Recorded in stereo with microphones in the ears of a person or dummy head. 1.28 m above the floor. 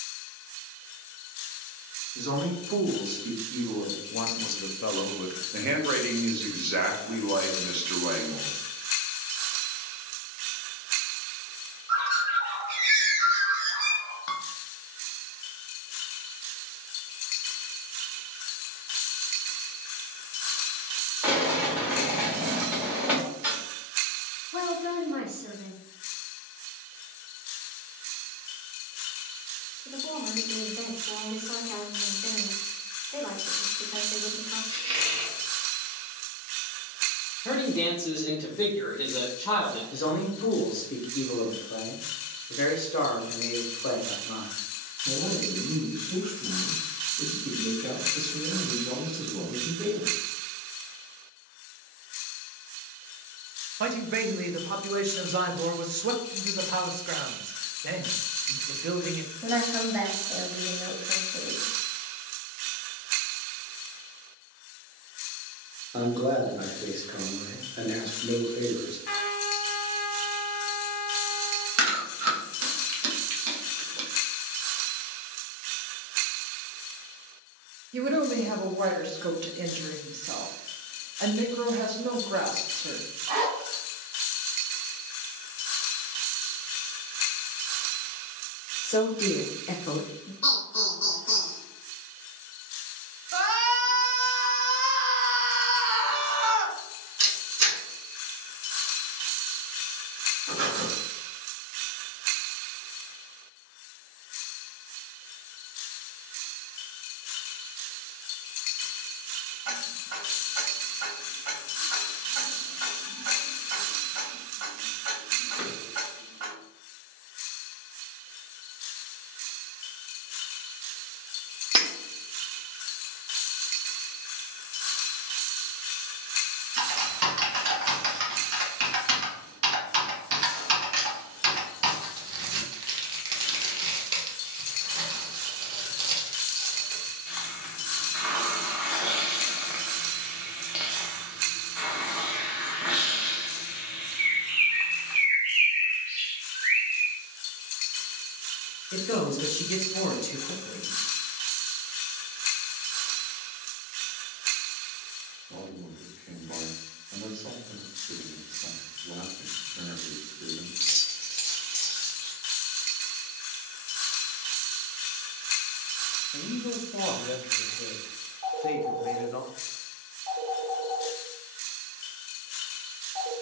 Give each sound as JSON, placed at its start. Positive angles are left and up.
{"t": 2.1, "sound": "a man speaking", "side_deg": -80, "distance_m": 1.4}
{"t": 4.1, "sound": "a man speaking", "side_deg": 65, "distance_m": 0.6}
{"t": 5.5, "sound": "a man speaking", "side_deg": -50, "distance_m": 0.7}
{"t": 11.9, "sound": "a bird", "side_deg": -60, "distance_m": 1.0}
{"t": 14.3, "sound": "dishes clattering", "side_deg": 60, "distance_m": 0.7}
{"t": 21.2, "sound": "a rattle", "side_deg": -5, "distance_m": 0.9}
{"t": 24.5, "sound": "a woman speaking", "side_deg": -70, "distance_m": 1.2}
{"t": 29.9, "sound": "a woman speaking", "side_deg": -15, "distance_m": 1.1}
{"t": 34.7, "sound": "a squeak", "side_deg": -30, "distance_m": 0.6}
{"t": 37.5, "sound": "a man speaking", "side_deg": 15, "distance_m": 0.6}
{"t": 39.9, "sound": "a man speaking", "side_deg": 45, "distance_m": 0.7}
{"t": 45.0, "sound": "a man speaking", "side_deg": -50, "distance_m": 1.6}
{"t": 53.8, "sound": "a man speaking", "side_deg": -55, "distance_m": 0.5}
{"t": 59.4, "sound": "a woman speaking", "side_deg": -10, "distance_m": 0.9}
{"t": 65.9, "sound": "a man speaking", "side_deg": -25, "distance_m": 1.1}
{"t": 69.1, "sound": "a trumpet", "side_deg": 50, "distance_m": 0.9}
{"t": 71.8, "sound": "chewing", "side_deg": -80, "distance_m": 0.9}
{"t": 77.9, "sound": "a woman speaking", "side_deg": -55, "distance_m": 0.6}
{"t": 83.3, "sound": "a zipper", "side_deg": -40, "distance_m": 1.6}
{"t": 88.8, "sound": "a woman speaking", "side_deg": 35, "distance_m": 0.5}
{"t": 90.4, "sound": "laughter", "side_deg": 5, "distance_m": 0.8}
{"t": 93.3, "sound": "a shout", "side_deg": -70, "distance_m": 0.8}
{"t": 97.2, "sound": "a camera shutter", "side_deg": -80, "distance_m": 1.4}
{"t": 100.5, "sound": "breathing", "side_deg": -75, "distance_m": 1.6}
{"t": 109.7, "sound": "ticking", "side_deg": -60, "distance_m": 1.7}
{"t": 115.6, "sound": "a drawer", "side_deg": 0, "distance_m": 1.0}
{"t": 121.8, "sound": "breaking glass", "side_deg": -30, "distance_m": 0.9}
{"t": 126.8, "sound": "typing on a keyboard", "side_deg": -75, "distance_m": 0.9}
{"t": 132.2, "sound": "a crack", "side_deg": -30, "distance_m": 0.8}
{"t": 137.3, "sound": "a hiss", "side_deg": -5, "distance_m": 0.6}
{"t": 144.2, "sound": "a bird", "side_deg": -40, "distance_m": 0.9}
{"t": 148.9, "sound": "a man speaking", "side_deg": 35, "distance_m": 0.9}
{"t": 155.5, "sound": "a man speaking", "side_deg": -55, "distance_m": 1.3}
{"t": 160.8, "sound": "keys jangling", "side_deg": 10, "distance_m": 0.7}
{"t": 166.3, "sound": "a man speaking", "side_deg": 70, "distance_m": 0.6}
{"t": 168.4, "sound": "a phone ringing", "side_deg": -40, "distance_m": 1.1}